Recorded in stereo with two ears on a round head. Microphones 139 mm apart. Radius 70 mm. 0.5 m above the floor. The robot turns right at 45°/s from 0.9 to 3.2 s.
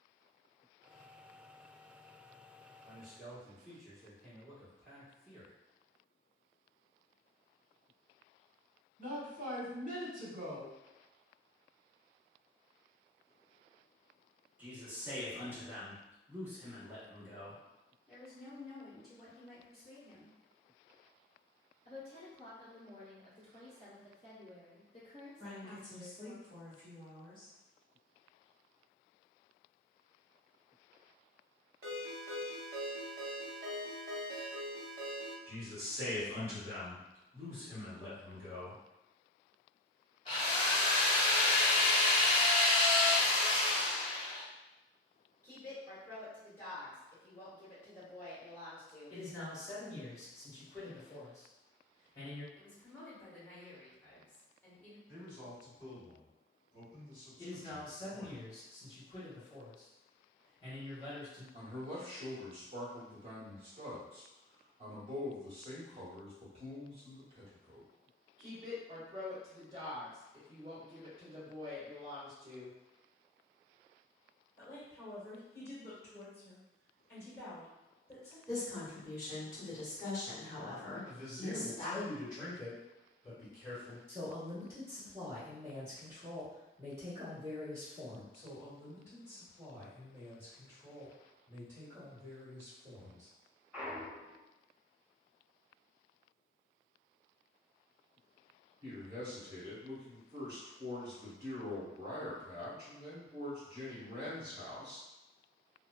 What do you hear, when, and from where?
2.8 s a man speaking: 10° right (ahead or behind), 1.5 m; by 5.6 s centre (ahead or behind), 1.5 m
9.0 s a woman speaking: 60° right (ahead or behind), 1.3 m
14.6 s a man speaking: 10° right (ahead or behind), 0.9 m
18.1 s a woman speaking: centre (ahead or behind), 1.7 m
21.9 s a woman speaking: 35° left (ahead or behind), 1.5 m
25.4 s a woman speaking: 30° left (ahead or behind), 1.5 m
31.8 s a ringtone: 60° right (ahead or behind), 0.8 m
35.5 s a man speaking: 15° right (ahead or behind), 1.7 m
40.2 s a drill: 30° left (ahead or behind), 1.7 m
45.4 s a woman speaking: 15° left (ahead or behind), 1.4 m
49.1 s a man speaking: 20° left (ahead or behind), 0.8 m
52.5 s a woman speaking: 15° left (ahead or behind), 0.9 m
55.1 s a man speaking: 15° right (ahead or behind), 1.9 m
57.4 s a man speaking: 30° left (ahead or behind), 1.8 m
61.5 s a man speaking: 40° right (ahead or behind), 1.0 m
68.4 s a woman speaking: 25° right (ahead or behind), 1.7 m
74.6 s a woman speaking: 15° left (ahead or behind), 1.3 m
78.5 s a woman speaking: 25° left (ahead or behind), 1.5 m
81.0 s a man speaking: 25° left (ahead or behind), 1.4 m
84.1 s a woman speaking: 20° right (ahead or behind), 1.1 m
88.3 s a woman speaking: 15° right (ahead or behind), 1.6 m
93.7 s a clunk: 10° right (ahead or behind), 0.7 m
98.8 s a man speaking: 25° right (ahead or behind), 1.4 m